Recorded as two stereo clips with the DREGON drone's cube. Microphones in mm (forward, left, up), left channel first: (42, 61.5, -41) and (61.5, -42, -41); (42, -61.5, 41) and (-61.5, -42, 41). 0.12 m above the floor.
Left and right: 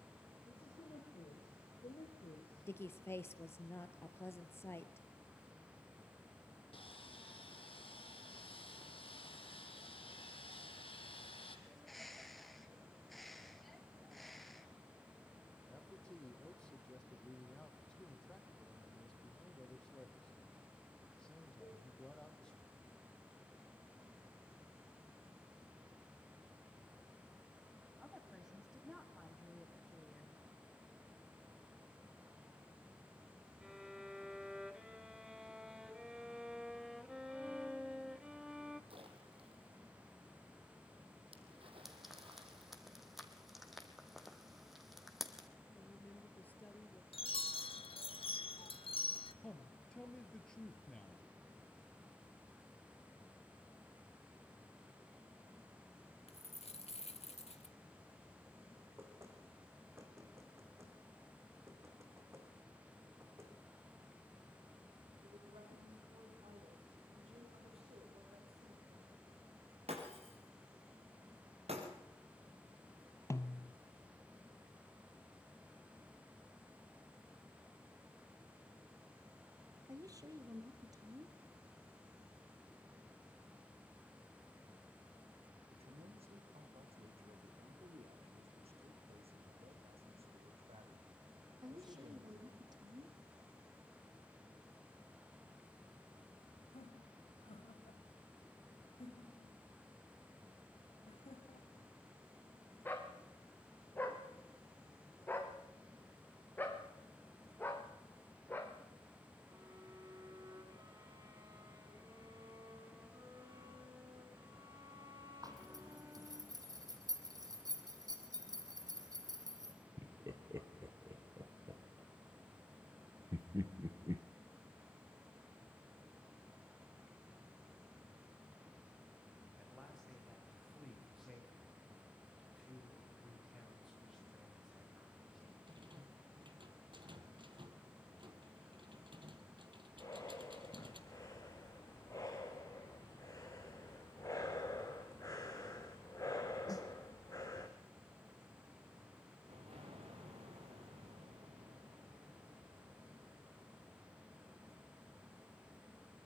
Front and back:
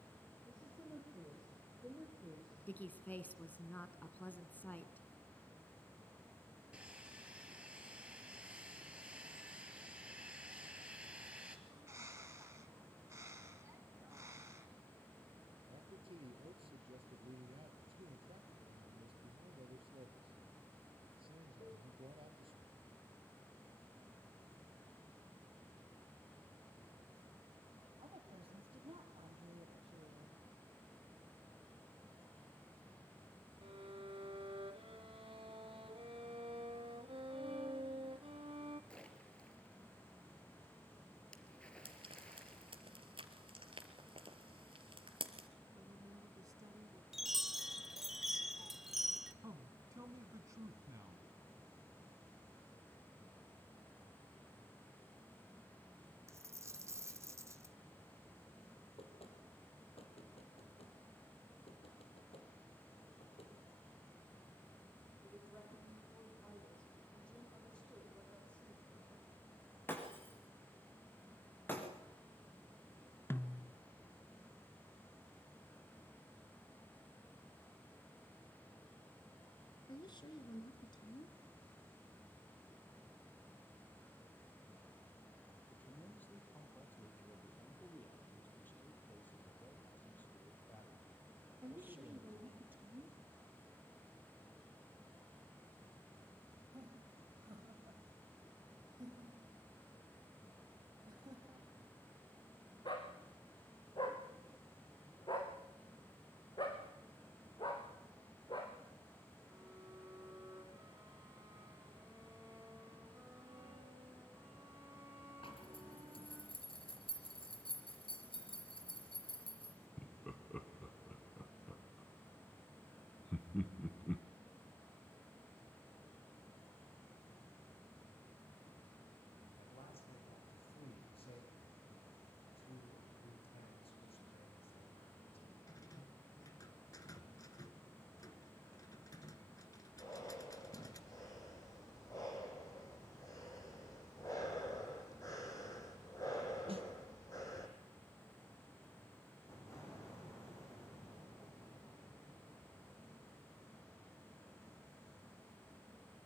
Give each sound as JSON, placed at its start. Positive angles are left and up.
{"t": 0.5, "sound": "a woman speaking", "azimuth_deg": 70, "distance_m": 7.5}
{"t": 2.7, "sound": "a woman speaking", "azimuth_deg": 50, "distance_m": 1.4}
{"t": 6.7, "sound": "sawing", "azimuth_deg": 90, "distance_m": 3.0}
{"t": 11.7, "sound": "a bird", "azimuth_deg": -170, "distance_m": 1.8}
{"t": 15.7, "sound": "a man speaking", "azimuth_deg": 180, "distance_m": 3.0}
{"t": 21.6, "sound": "a cowbell", "azimuth_deg": 15, "distance_m": 9.0}
{"t": 28.0, "sound": "a woman speaking", "azimuth_deg": -165, "distance_m": 3.5}
{"t": 33.6, "sound": "a violin", "azimuth_deg": -160, "distance_m": 1.4}
{"t": 38.9, "sound": "a splash", "azimuth_deg": -90, "distance_m": 2.5}
{"t": 41.9, "sound": "frying", "azimuth_deg": -165, "distance_m": 2.5}
{"t": 45.7, "sound": "a woman speaking", "azimuth_deg": 160, "distance_m": 1.3}
{"t": 47.1, "sound": "a chime", "azimuth_deg": 80, "distance_m": 1.1}
{"t": 49.4, "sound": "a man speaking", "azimuth_deg": 175, "distance_m": 1.5}
{"t": 56.3, "sound": "a dropped coin", "azimuth_deg": 110, "distance_m": 1.0}
{"t": 59.0, "sound": "knocking", "azimuth_deg": -15, "distance_m": 4.5}
{"t": 65.2, "sound": "a woman speaking", "azimuth_deg": -90, "distance_m": 9.0}
{"t": 69.9, "sound": "breaking glass", "azimuth_deg": -80, "distance_m": 7.0}
{"t": 73.3, "sound": "a snare drum", "azimuth_deg": 45, "distance_m": 1.0}
{"t": 79.9, "sound": "a woman speaking", "azimuth_deg": -35, "distance_m": 2.5}
{"t": 85.7, "sound": "a man speaking", "azimuth_deg": -85, "distance_m": 4.0}
{"t": 91.6, "sound": "a woman speaking", "azimuth_deg": -120, "distance_m": 4.5}
{"t": 96.7, "sound": "laughter", "azimuth_deg": 115, "distance_m": 5.5}
{"t": 102.8, "sound": "a dog barking", "azimuth_deg": 30, "distance_m": 5.0}
{"t": 109.5, "sound": "a violin", "azimuth_deg": -135, "distance_m": 9.5}
{"t": 115.4, "sound": "a zipper", "azimuth_deg": -30, "distance_m": 3.5}
{"t": 120.0, "sound": "laughter", "azimuth_deg": -80, "distance_m": 1.3}
{"t": 129.6, "sound": "a man speaking", "azimuth_deg": 5, "distance_m": 8.0}
{"t": 135.7, "sound": "a rattle", "azimuth_deg": -60, "distance_m": 1.7}
{"t": 140.0, "sound": "breathing", "azimuth_deg": 45, "distance_m": 3.0}
{"t": 146.7, "sound": "a snare drum", "azimuth_deg": 150, "distance_m": 3.5}
{"t": 149.5, "sound": "an explosion", "azimuth_deg": -75, "distance_m": 5.5}